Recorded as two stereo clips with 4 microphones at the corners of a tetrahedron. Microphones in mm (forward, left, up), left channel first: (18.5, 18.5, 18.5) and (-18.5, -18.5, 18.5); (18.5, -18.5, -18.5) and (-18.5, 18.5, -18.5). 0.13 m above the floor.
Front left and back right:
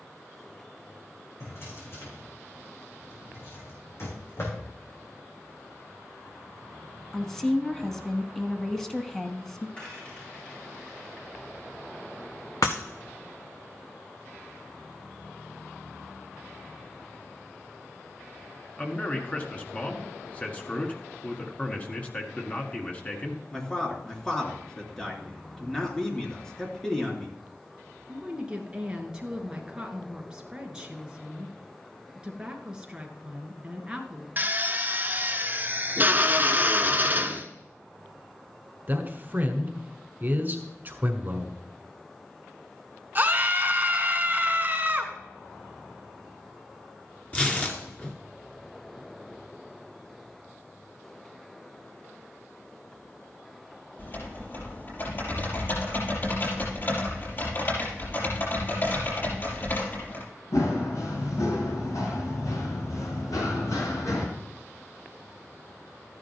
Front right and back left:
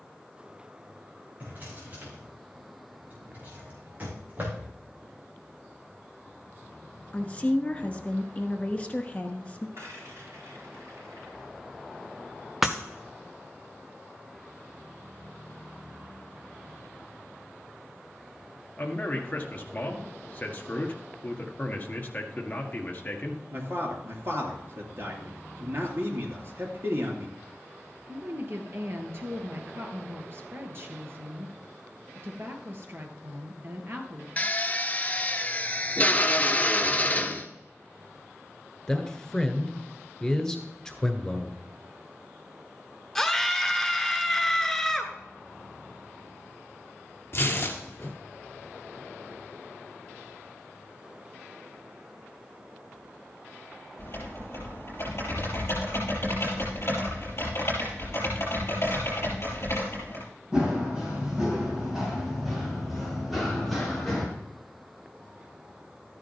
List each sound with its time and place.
1.4 s a drawer: 85° left, 4 m
7.1 s a woman speaking: 30° right, 1.1 m
9.8 s a rattle: 115° left, 6.5 m
12.6 s breaking glass: 50° left, 1.8 m
18.8 s a man speaking: 5° right, 1.6 m
23.5 s a man speaking: 120° left, 2.5 m
28.1 s a woman speaking: 155° left, 1.9 m
34.4 s a drill: 95° right, 0.9 m
38.9 s a man speaking: 120° right, 1.4 m
43.1 s a scream: 130° right, 1.5 m
47.3 s tearing paper: 15° right, 1.7 m
54.0 s typing on a keyboard: 5° right, 6 m
60.5 s running footsteps: 60° left, 6.5 m; by 64.3 s 40° left, 7 m